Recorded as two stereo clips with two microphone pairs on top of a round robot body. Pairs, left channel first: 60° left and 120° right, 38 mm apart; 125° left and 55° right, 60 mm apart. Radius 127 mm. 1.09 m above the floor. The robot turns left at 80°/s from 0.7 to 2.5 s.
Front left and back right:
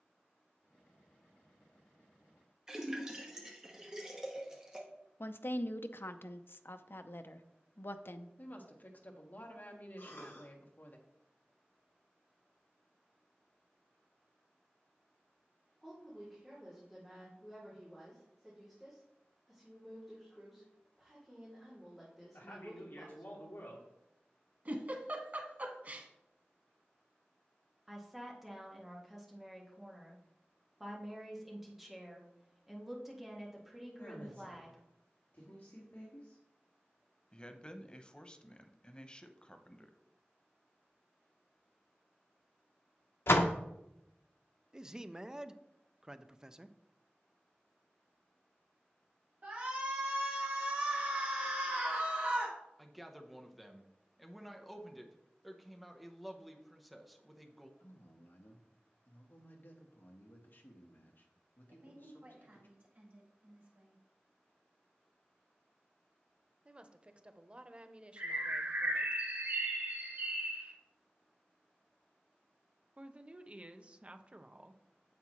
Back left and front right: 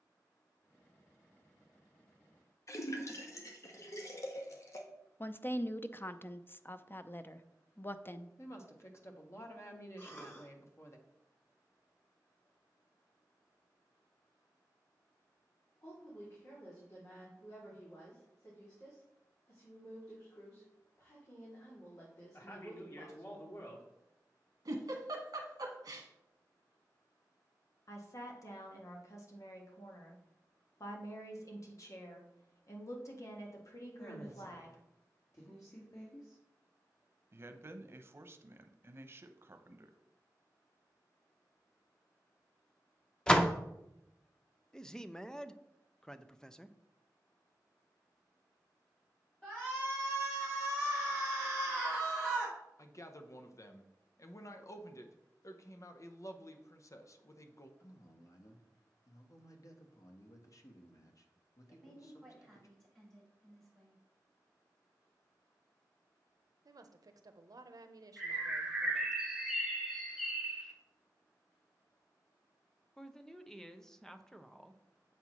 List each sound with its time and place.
2.7 s a splash: 165° left, 0.9 m
5.2 s a woman speaking: 75° left, 0.6 m
8.4 s a woman speaking: 90° left, 1.3 m
10.0 s a cough: 70° left, 2.0 m
15.8 s a woman speaking: 155° left, 2.5 m
22.3 s a man speaking: 90° left, 2.5 m
24.6 s a giggle: 80° right, 1.6 m
27.9 s a woman speaking: 155° left, 1.6 m
34.0 s a woman speaking: 90° left, 1.9 m
37.3 s a man speaking: 5° right, 0.7 m
43.3 s a door slam: 45° left, 0.6 m
44.7 s a man speaking: straight behind, 0.6 m
49.4 s a shout: 165° right, 2.5 m
52.8 s a man speaking: 150° left, 0.9 m
57.8 s a man speaking: 95° left, 1.3 m
61.7 s a woman speaking: 160° right, 5.5 m
66.7 s a woman speaking: 60° right, 0.9 m
68.2 s a bird: 145° right, 1.7 m
73.0 s a woman speaking: 170° right, 0.8 m